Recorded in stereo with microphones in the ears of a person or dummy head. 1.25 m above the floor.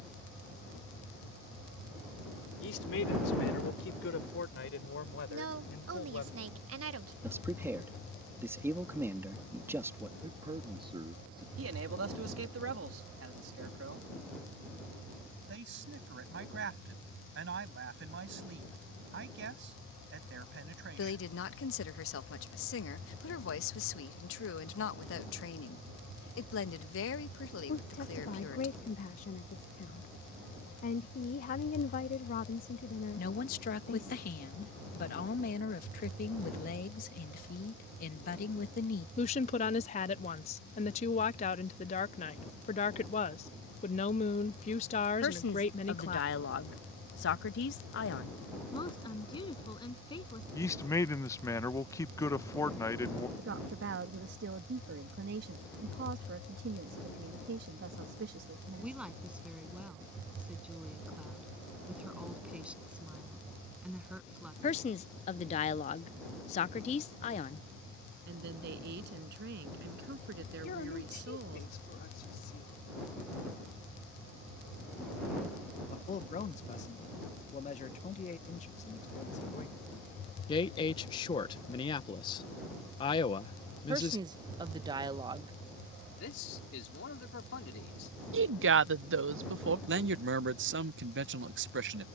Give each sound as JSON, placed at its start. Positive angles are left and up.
{"t": 2.6, "sound": "a man speaking", "side_deg": 85}
{"t": 5.3, "sound": "a woman speaking", "side_deg": -85}
{"t": 7.2, "sound": "a man speaking", "side_deg": -15}
{"t": 10.2, "sound": "a man speaking", "side_deg": -25}
{"t": 11.6, "sound": "a man speaking", "side_deg": -85}
{"t": 15.5, "sound": "a man speaking", "side_deg": -75}
{"t": 21.0, "sound": "a woman speaking", "side_deg": 80}
{"t": 27.7, "sound": "a woman speaking", "side_deg": 50}
{"t": 33.2, "sound": "a woman speaking", "side_deg": 55}
{"t": 39.2, "sound": "a woman speaking", "side_deg": 30}
{"t": 45.2, "sound": "a man speaking", "side_deg": 70}
{"t": 48.7, "sound": "a woman speaking", "side_deg": 25}
{"t": 50.5, "sound": "a man speaking", "side_deg": 15}
{"t": 53.4, "sound": "a woman speaking", "side_deg": -75}
{"t": 58.8, "sound": "a woman speaking", "side_deg": -5}
{"t": 64.6, "sound": "a man speaking", "side_deg": 40}
{"t": 68.3, "sound": "a woman speaking", "side_deg": -65}
{"t": 70.6, "sound": "a woman speaking", "side_deg": 60}
{"t": 75.9, "sound": "a man speaking", "side_deg": 40}
{"t": 80.5, "sound": "a woman speaking", "side_deg": 30}
{"t": 83.9, "sound": "a man speaking", "side_deg": -25}
{"t": 86.1, "sound": "a man speaking", "side_deg": 70}
{"t": 88.3, "sound": "a woman speaking", "side_deg": -65}
{"t": 89.9, "sound": "a man speaking", "side_deg": -65}